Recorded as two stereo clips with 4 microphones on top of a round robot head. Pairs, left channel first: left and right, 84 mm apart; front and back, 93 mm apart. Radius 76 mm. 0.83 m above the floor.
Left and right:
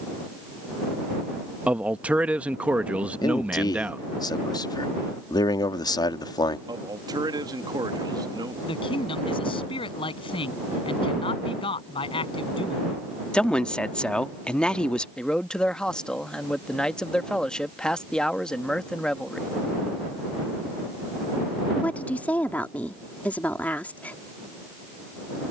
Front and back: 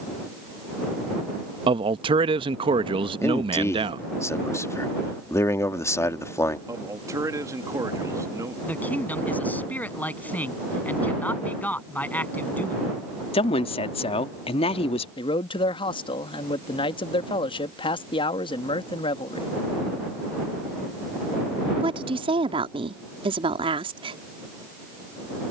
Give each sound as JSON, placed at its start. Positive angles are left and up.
{"t": 1.7, "sound": "a man speaking", "azimuth_deg": -165}
{"t": 3.2, "sound": "a man speaking", "azimuth_deg": 60}
{"t": 6.7, "sound": "a man speaking", "azimuth_deg": -125}
{"t": 8.7, "sound": "a man speaking", "azimuth_deg": 75}
{"t": 13.3, "sound": "a woman speaking", "azimuth_deg": 10}
{"t": 15.2, "sound": "a man speaking", "azimuth_deg": 10}
{"t": 21.8, "sound": "a woman speaking", "azimuth_deg": 165}